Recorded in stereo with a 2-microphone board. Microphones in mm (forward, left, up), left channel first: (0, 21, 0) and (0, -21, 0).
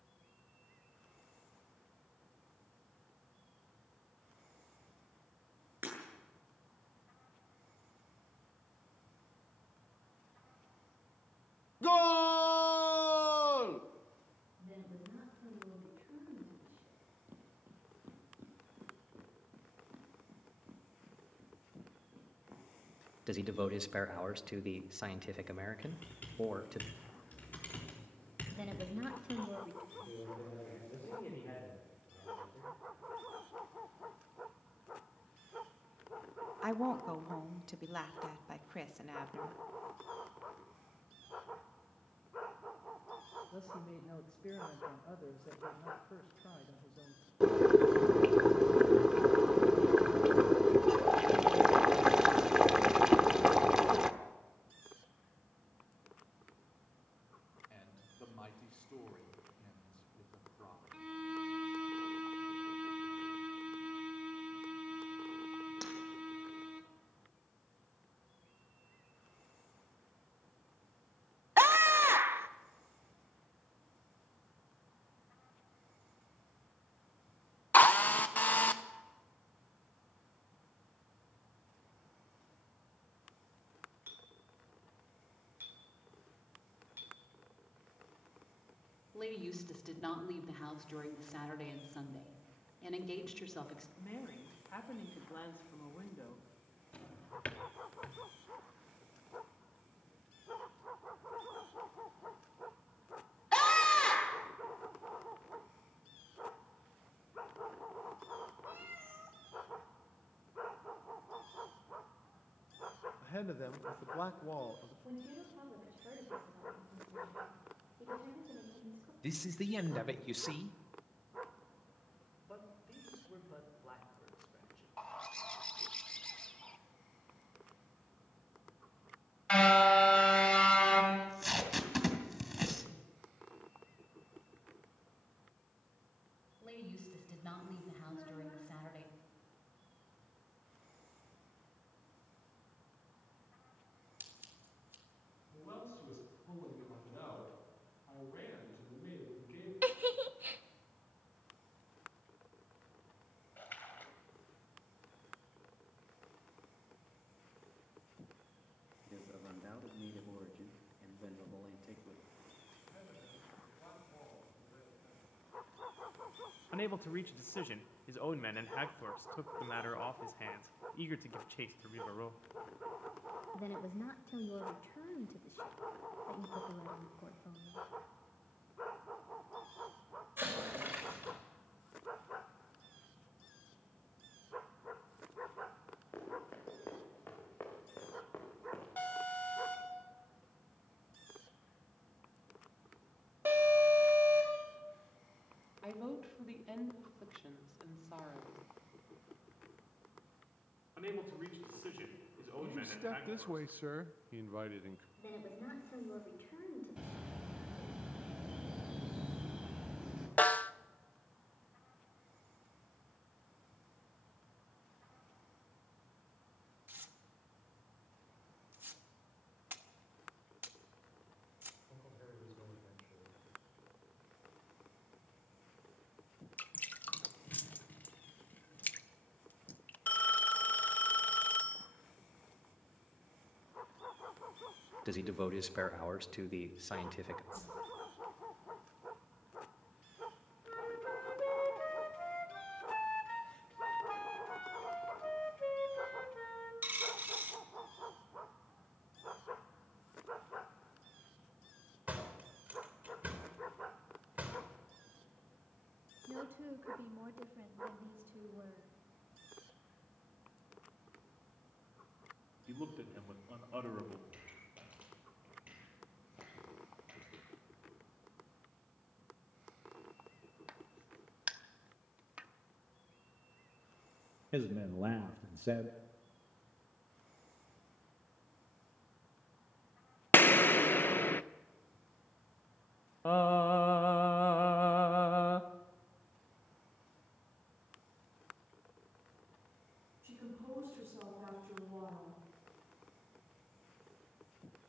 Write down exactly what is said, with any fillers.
Goal! Then the knocker will return to the ship. Does he devote his spare hours to the Scientific American or to... Then it was not till your return. I won't go home to be laughed at by Chris and Abner. Thus he made no experiment on others that he had not first tried on his own. And the mighty story ends with a cry. Lady Eustace did not leave the house during the Saturday and Sunday, and engaged herself ex- Mary, happening to glance from a window, ahead of them was the black wall of the... When Judah Pavlovich heard of this development, Mister Shaw, he determined to make things quick. This is the end of it, you see. But these were but blackbird scratches. Lady Eustace did not leave the house during the Saturday. While she was pulling the carpet out, I ran to the maid and gave her... is of undoubted native origin and venerable antiquity. Ahead of him was the black wall of the rail fence. Unable to reach a decision, his own men and Hagthorpe's took the matter off his hands, eager to give chase to Rivarol. Then it was not till your return to the ship that you put the letter in the portfolio. I vote for the end of afflictions and sorrows. Unable to reach a decision, his own men and step this way, sir, he invited in. Then it was not till your return to the ship. Uncle Harry was going eventually. Does he devote his spare hours to the Scientific? No two could be more different than these two were. He looked at him with unutterable... His men laughed and said, Uh... She composed herself after a while.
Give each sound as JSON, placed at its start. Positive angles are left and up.
{"t": 5.8, "sound": "breaking glass", "side_deg": -65, "distance_m": 8.0}
{"t": 11.8, "sound": "a shout", "side_deg": 50, "distance_m": 0.9}
{"t": 14.6, "sound": "a woman speaking", "side_deg": -65, "distance_m": 8.0}
{"t": 17.3, "sound": "footsteps", "side_deg": -55, "distance_m": 3.0}
{"t": 23.3, "sound": "a man speaking", "side_deg": -15, "distance_m": 1.2}
{"t": 25.8, "sound": "typing on a keyboard", "side_deg": 45, "distance_m": 4.0}
{"t": 28.5, "sound": "a woman speaking", "side_deg": -30, "distance_m": 2.0}
{"t": 29.9, "sound": "a man speaking", "side_deg": 85, "distance_m": 4.5}
{"t": 36.6, "sound": "a woman speaking", "side_deg": -5, "distance_m": 1.3}
{"t": 43.5, "sound": "a man speaking", "side_deg": 25, "distance_m": 1.6}
{"t": 47.4, "sound": "boiling", "side_deg": -20, "distance_m": 1.1}
{"t": 53.1, "sound": "a whoosh", "side_deg": 35, "distance_m": 1.0}
{"t": 57.7, "sound": "a man speaking", "side_deg": 25, "distance_m": 3.0}
{"t": 60.9, "sound": "a violin", "side_deg": -30, "distance_m": 1.9}
{"t": 65.8, "sound": "breaking glass", "side_deg": -5, "distance_m": 6.0}
{"t": 71.6, "sound": "a scream", "side_deg": -75, "distance_m": 0.6}
{"t": 77.7, "sound": "a drill", "side_deg": 50, "distance_m": 1.0}
{"t": 84.1, "sound": "a clink", "side_deg": -70, "distance_m": 3.0}
{"t": 89.1, "sound": "a woman speaking", "side_deg": 15, "distance_m": 2.5}
{"t": 94.0, "sound": "a woman speaking", "side_deg": 55, "distance_m": 2.5}
{"t": 96.9, "sound": "a drawer", "side_deg": 35, "distance_m": 1.2}
{"t": 103.5, "sound": "a scream", "side_deg": 25, "distance_m": 3.5}
{"t": 108.7, "sound": "a cat meowing", "side_deg": -75, "distance_m": 3.0}
{"t": 113.2, "sound": "a man speaking", "side_deg": 75, "distance_m": 1.1}
{"t": 115.0, "sound": "a woman speaking", "side_deg": -70, "distance_m": 4.5}
{"t": 119.2, "sound": "a man speaking", "side_deg": -5, "distance_m": 1.3}
{"t": 122.5, "sound": "a man speaking", "side_deg": 10, "distance_m": 4.5}
{"t": 125.0, "sound": "a bird", "side_deg": 25, "distance_m": 0.9}
{"t": 129.5, "sound": "a car horn", "side_deg": 30, "distance_m": 4.0}
{"t": 131.1, "sound": "tape being pulled", "side_deg": -5, "distance_m": 2.5}
{"t": 136.6, "sound": "a woman speaking", "side_deg": 30, "distance_m": 5.0}
{"t": 138.0, "sound": "a child speaking", "side_deg": 50, "distance_m": 1.9}
{"t": 144.2, "sound": "scissors", "side_deg": -65, "distance_m": 2.5}
{"t": 145.5, "sound": "a man speaking", "side_deg": 90, "distance_m": 9.5}
{"t": 149.8, "sound": "a giggle", "side_deg": -55, "distance_m": 0.8}
{"t": 153.6, "sound": "a splash", "side_deg": 55, "distance_m": 2.5}
{"t": 159.1, "sound": "a man speaking", "side_deg": -20, "distance_m": 2.0}
{"t": 162.8, "sound": "a man speaking", "side_deg": 80, "distance_m": 8.0}
{"t": 166.7, "sound": "a man speaking", "side_deg": 60, "distance_m": 0.9}
{"t": 173.5, "sound": "a woman speaking", "side_deg": 85, "distance_m": 1.2}
{"t": 180.4, "sound": "an explosion", "side_deg": -65, "distance_m": 6.5}
{"t": 186.1, "sound": "running footsteps", "side_deg": 80, "distance_m": 6.0}
{"t": 189.0, "sound": "an alarm", "side_deg": 45, "distance_m": 4.0}
{"t": 193.4, "sound": "an alarm", "side_deg": -65, "distance_m": 5.5}
{"t": 195.8, "sound": "a woman speaking", "side_deg": -15, "distance_m": 2.5}
{"t": 201.0, "sound": "a man speaking", "side_deg": -55, "distance_m": 4.5}
{"t": 202.6, "sound": "a man speaking", "side_deg": -45, "distance_m": 0.6}
{"t": 205.2, "sound": "a woman speaking", "side_deg": 75, "distance_m": 5.0}
{"t": 207.0, "sound": "a bird", "side_deg": -25, "distance_m": 4.5}
{"t": 210.4, "sound": "a snare drum", "side_deg": 40, "distance_m": 0.5}
{"t": 216.9, "sound": "tearing paper", "side_deg": -65, "distance_m": 1.1}
{"t": 221.9, "sound": "a man speaking", "side_deg": 35, "distance_m": 6.5}
{"t": 226.6, "sound": "dripping", "side_deg": 45, "distance_m": 0.5}
{"t": 230.1, "sound": "a phone ringing", "side_deg": 45, "distance_m": 0.6}
{"t": 235.1, "sound": "a man speaking", "side_deg": 10, "distance_m": 1.2}
{"t": 237.5, "sound": "a whoosh", "side_deg": 85, "distance_m": 7.5}
{"t": 240.7, "sound": "a flute", "side_deg": 25, "distance_m": 2.0}
{"t": 246.8, "sound": "a dropped coin", "side_deg": -55, "distance_m": 1.3}
{"t": 252.1, "sound": "a door slam", "side_deg": -45, "distance_m": 3.5}
{"t": 256.3, "sound": "a woman speaking", "side_deg": -70, "distance_m": 1.9}
{"t": 262.7, "sound": "a man speaking", "side_deg": -50, "distance_m": 2.5}
{"t": 264.3, "sound": "a pop", "side_deg": -40, "distance_m": 7.0}
{"t": 270.7, "sound": "a crack", "side_deg": -35, "distance_m": 0.8}
{"t": 274.5, "sound": "a man speaking", "side_deg": -80, "distance_m": 0.8}
{"t": 280.3, "sound": "an explosion", "side_deg": 60, "distance_m": 0.5}
{"t": 283.2, "sound": "singing", "side_deg": 60, "distance_m": 0.9}
{"t": 290.2, "sound": "a woman speaking", "side_deg": -90, "distance_m": 9.5}